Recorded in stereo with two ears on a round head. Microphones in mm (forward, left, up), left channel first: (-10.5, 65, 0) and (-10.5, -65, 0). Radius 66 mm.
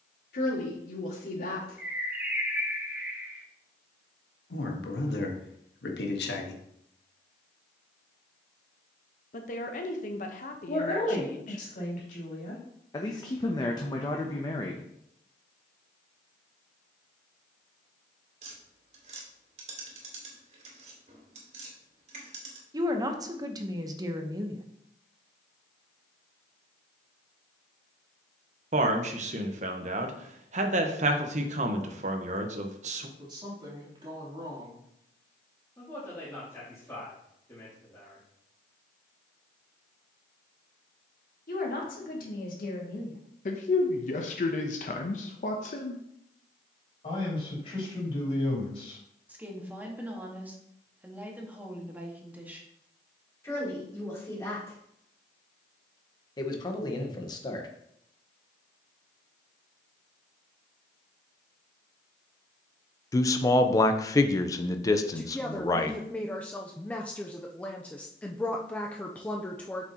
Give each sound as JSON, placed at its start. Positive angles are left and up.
{"t": 0.3, "sound": "a woman speaking", "side_deg": 85, "distance_m": 3.5}
{"t": 1.8, "sound": "a bird", "side_deg": -10, "distance_m": 0.9}
{"t": 4.5, "sound": "a man speaking", "side_deg": 85, "distance_m": 1.5}
{"t": 9.3, "sound": "a woman speaking", "side_deg": 55, "distance_m": 1.1}
{"t": 10.7, "sound": "a woman speaking", "side_deg": 55, "distance_m": 3.5}
{"t": 12.9, "sound": "a man speaking", "side_deg": 25, "distance_m": 0.7}
{"t": 18.4, "sound": "tapping", "side_deg": -45, "distance_m": 2.0}
{"t": 22.7, "sound": "a woman speaking", "side_deg": -25, "distance_m": 1.0}
{"t": 28.7, "sound": "a man speaking", "side_deg": -55, "distance_m": 1.1}
{"t": 33.2, "sound": "a woman speaking", "side_deg": -30, "distance_m": 3.5}
{"t": 35.8, "sound": "a man speaking", "side_deg": 15, "distance_m": 3.0}
{"t": 41.5, "sound": "a woman speaking", "side_deg": 60, "distance_m": 2.0}
{"t": 43.5, "sound": "a man speaking", "side_deg": 50, "distance_m": 0.8}
{"t": 47.0, "sound": "a man speaking", "side_deg": 40, "distance_m": 3.5}
{"t": 49.3, "sound": "a woman speaking", "side_deg": -10, "distance_m": 1.6}
{"t": 53.4, "sound": "a woman speaking", "side_deg": 20, "distance_m": 4.5}
{"t": 56.4, "sound": "a man speaking", "side_deg": 30, "distance_m": 1.2}
{"t": 63.1, "sound": "a man speaking", "side_deg": 25, "distance_m": 0.7}
{"t": 65.2, "sound": "a woman speaking", "side_deg": 10, "distance_m": 0.6}